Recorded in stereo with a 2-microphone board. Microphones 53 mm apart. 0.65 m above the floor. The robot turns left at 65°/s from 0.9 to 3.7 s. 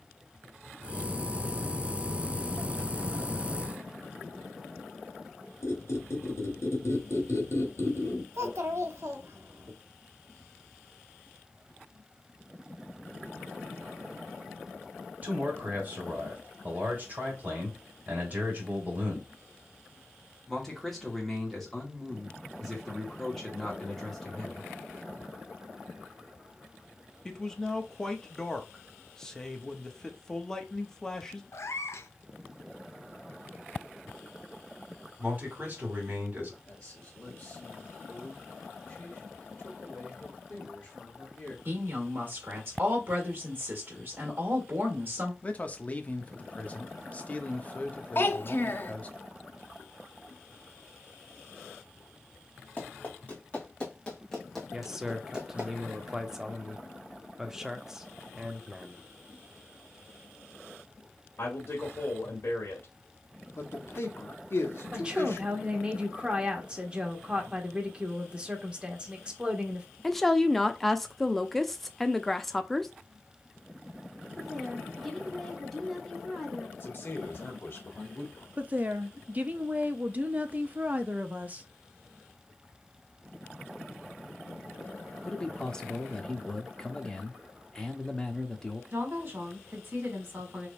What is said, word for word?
Two more crafts arrive, a large triplane and a dirigible balloon. Monte Cristo remained as unmoved as if the reproach had not been addressed to him. It was now quite dark, save when the fitful lightning flashes. Monte Cristo remained as... As his lips moved, she took away her fingers from her ear. In young muskrats, all brothers and sisters, and all born in some... Let us leave him for the present, stealing furtively along the coast. Yes, sir, Captain Nemo replied solemnly. Of sharks and men. I will dig a hole and bury it. But the paper is... Jove, how they made you cry out, said Joe, caught by the ridicule of the circumstance and exploding in the... And shall you not ask the locusts and the grasshoppers? There, giving away will do nothing for either of us. Succeed, it's ambushed behind wood. But there, giving away will do nothing for either of us. Could it be possible that he would come again, and in the manner that the old Jean Valjean had seated himself on it?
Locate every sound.
5.6 s a squeak: 70° left (ahead or behind), 1.4 m
8.3 s a child speaking: 60° right (ahead or behind), 1.1 m
15.2 s a man speaking: 30° right (ahead or behind), 2.5 m
20.5 s a man speaking: 5° left (ahead or behind), 1.8 m
27.2 s a man speaking: 10° left (ahead or behind), 0.8 m
31.5 s a cat meowing: 65° left (ahead or behind), 0.6 m
35.2 s a man speaking: 40° right (ahead or behind), 2 m
36.6 s a man speaking: 15° left (ahead or behind), 2 m
41.6 s a woman speaking: 40° right (ahead or behind), 1.8 m
45.4 s a man speaking: 30° left (ahead or behind), 0.8 m
48.1 s a child speaking: 45° left (ahead or behind), 0.8 m
52.8 s running footsteps: 35° left (ahead or behind), 2.5 m; by 55.7 s 25° right (ahead or behind), 1.5 m
54.7 s a man speaking: 10° right (ahead or behind), 0.7 m
61.4 s a man speaking: 60° left (ahead or behind), 1.4 m
63.6 s a man speaking: 60° left (ahead or behind), 1.2 m
64.9 s a woman speaking: 20° right (ahead or behind), 1.0 m
70.0 s a woman speaking: 5° left (ahead or behind), 0.6 m
74.4 s a woman speaking: 5° left (ahead or behind), 1.2 m
76.8 s a man speaking: 45° left (ahead or behind), 1.2 m
78.6 s a woman speaking: 30° right (ahead or behind), 0.6 m
85.2 s a man speaking: 15° left (ahead or behind), 0.6 m
88.9 s a woman speaking: 45° right (ahead or behind), 2 m